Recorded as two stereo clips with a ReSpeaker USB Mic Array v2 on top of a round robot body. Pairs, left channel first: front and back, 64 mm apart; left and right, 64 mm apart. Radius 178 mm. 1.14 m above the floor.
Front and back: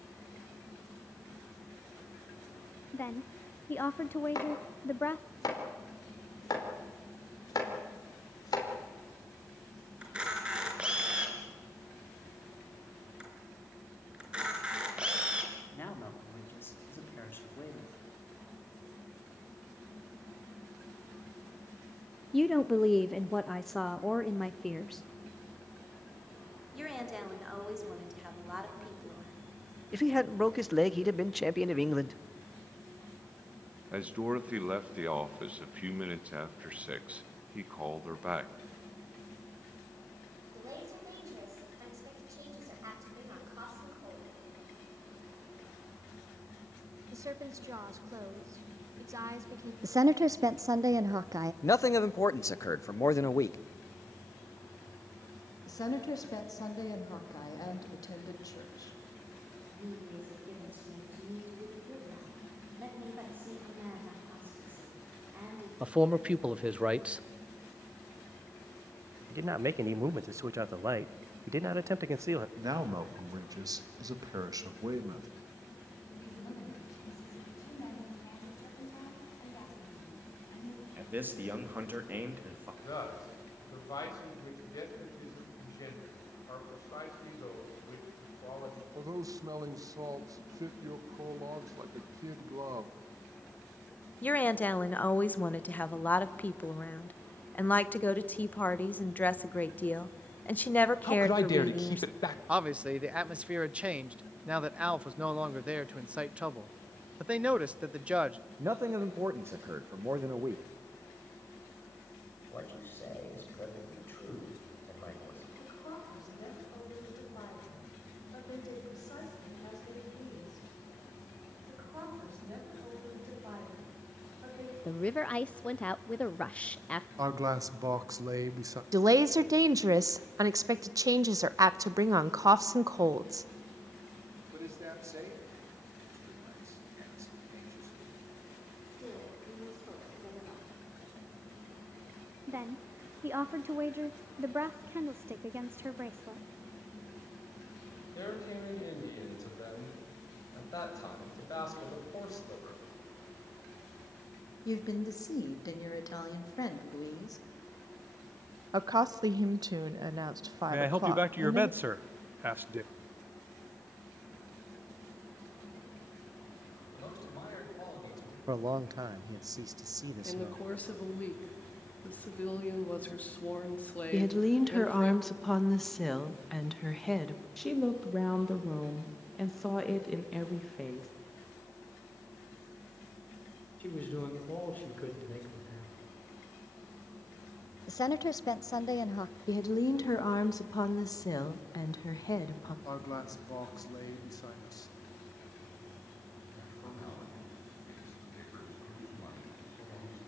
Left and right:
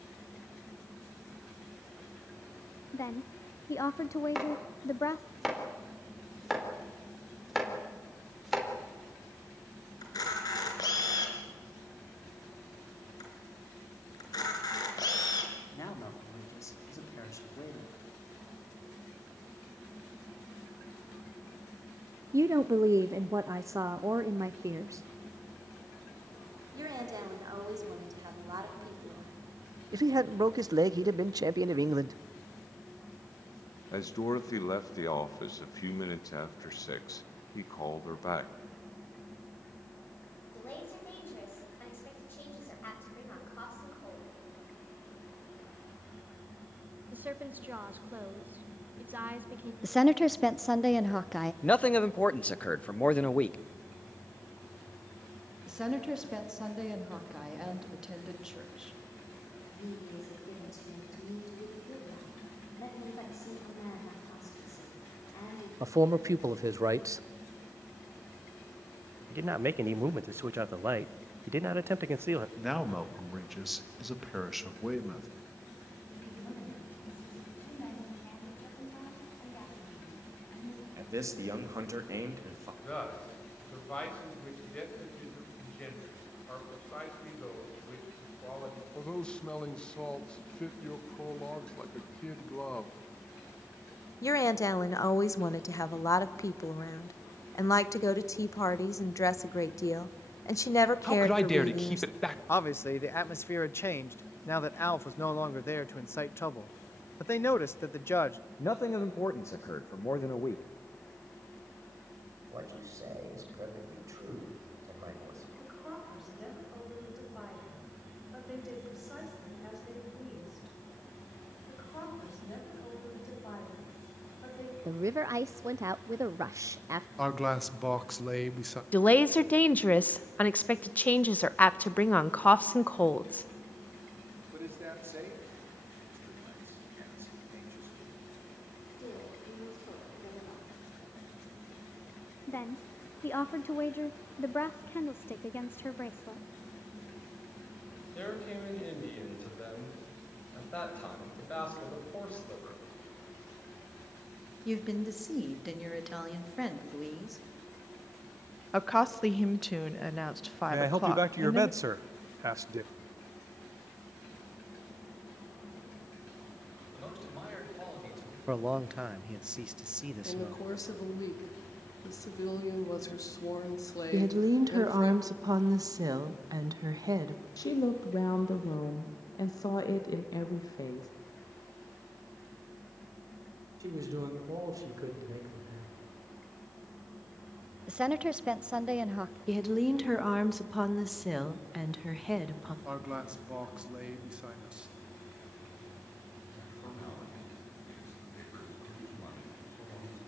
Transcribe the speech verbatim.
Then he offered to wager the breath. Now Mountain Regis is a parish of Weymouth. You don't believe in what I saw or in my fears. Your Aunt Ellen always wanted to have a lot of people. If he hadn't broke his leg, he'd have been champion of England. As Dorothy left the office a few minutes after six, he called her back. Delays are dangerous. Unexpected changes are apt to bring on coughs and colds. The serpent's jaws closed. Its eyes became... The senator spent Sunday in Hawkeye. Nothing of importance occurred for more than a week. The senator spent Sunday in Hawkeye and attended church. These have given strength to me to be a good light. Let me but see command my constancy. And a former pupil of his writes, he did not make any movement to switch out the light. He did not attempt to conceal it. Now Mountain Regis is a parish of Weymouth. At this, the young hunter aimed and fired. Thus, the vices which despotism engenders are precisely those which equality... For those smelling salts fit your prologues like a kid glove. Your Aunt Ellen always wanted to have a lot of people around, and liked to go to tea parties and dress a great deal, and she never cared for How could I dare to keep it back? Obviously, the atmosphere had changed now that Alf was no longer there to incite trouble. But they noticed that the judge... Nothing of importance occurred for more than a week. What you say is perfectly true, said my horse. The Crawfords never openly defied him, but they did precisely as they pleased. The Crawfords never openly defied him, but they... The river ice went out with a rush after... Our glass box lay beside... Delays are dangerous. Unexpected changes are apt to bring on coughs and colds. What does that say? Still, we must hope to get it off. Then, he offered to wager the brass candlestick against her bracelet. There are carrying Indians of them. At that time, the basket of horse liver. You've been deceived in your Italian friend, Louise. A costly hymn tune announced five o'clock. May I help you back to your bed, sir? Asked Dick. For a long time, he had ceased to see this. In the course of a week, the civilian was her sworn slave. She had leaned her arms upon the sill, and her head. She looked round the room and saw it in every face. She was doing all she could to make him happy. The senator spent Sunday in Hawkeye. He had leaned her arms upon the sill, and her head upon... Our glass box lay beside us.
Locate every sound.
2.9 s a woman speaking: 55° left, 0.5 m
4.3 s chopping: straight ahead, 4.5 m
10.0 s a camera shutter: 105° left, 3.5 m
15.7 s a man speaking: 55° left, 3 m
22.3 s a woman speaking: 85° right, 0.9 m
26.7 s a woman speaking: 95° right, 4 m
29.9 s a man speaking: 90° right, 0.7 m
33.9 s a man speaking: 110° left, 1.2 m
40.5 s a woman speaking: 145° left, 9 m
47.1 s a woman speaking: 150° right, 1.7 m
49.8 s a woman speaking: straight behind, 0.7 m
51.6 s a man speaking: 25° left, 0.9 m
55.7 s a woman speaking: 10° right, 3 m
59.7 s a woman speaking: 120° left, 4.5 m
65.8 s a man speaking: 110° right, 1.0 m
69.3 s a man speaking: 140° right, 0.7 m
72.6 s a man speaking: 175° right, 1.9 m
76.2 s a woman speaking: 30° left, 8 m
81.0 s a man speaking: 125° right, 3 m
82.8 s a man speaking: 20° left, 6 m
89.0 s a man speaking: 165° left, 1.9 m
94.2 s a woman speaking: 60° left, 1.2 m
101.0 s a man speaking: 5° left, 1.2 m
102.5 s a man speaking: 115° left, 0.8 m
108.6 s a man speaking: 130° left, 1.0 m
112.5 s a man speaking: 55° right, 5.5 m
115.6 s a woman speaking: 5° right, 6.5 m
121.7 s a woman speaking: 130° left, 8.5 m
124.8 s a woman speaking: 65° right, 0.6 m
127.2 s a man speaking: straight behind, 1.3 m
128.9 s a woman speaking: 155° left, 0.9 m
134.5 s a man speaking: 140° right, 4 m
138.8 s a woman speaking: 85° left, 4.5 m
142.5 s a woman speaking: 135° left, 0.9 m
148.2 s a man speaking: 20° left, 6 m
154.7 s a woman speaking: straight ahead, 3 m
158.7 s a woman speaking: straight behind, 0.8 m
160.7 s a man speaking: 125° right, 0.6 m
166.9 s a man speaking: 5° right, 8 m
168.5 s a man speaking: 165° right, 0.7 m
170.2 s a woman speaking: 65° left, 2.5 m
174.1 s a woman speaking: 85° right, 1.8 m
177.6 s a woman speaking: 85° left, 1.5 m
183.8 s a man speaking: 65° right, 4.5 m
187.9 s a woman speaking: 15° right, 0.7 m
189.5 s a woman speaking: straight ahead, 1.7 m
192.8 s a man speaking: 15° right, 2.5 m
196.5 s a man speaking: 45° left, 8 m